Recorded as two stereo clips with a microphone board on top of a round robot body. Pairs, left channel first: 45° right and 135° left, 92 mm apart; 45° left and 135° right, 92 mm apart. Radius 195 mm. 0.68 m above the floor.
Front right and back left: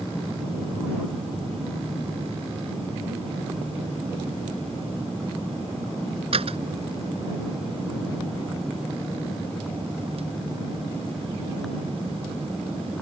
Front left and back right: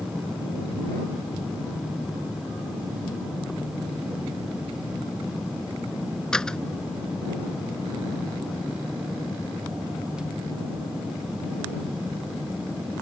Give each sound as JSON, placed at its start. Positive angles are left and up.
{"t": 6.3, "sound": "a door slam", "azimuth_deg": 125}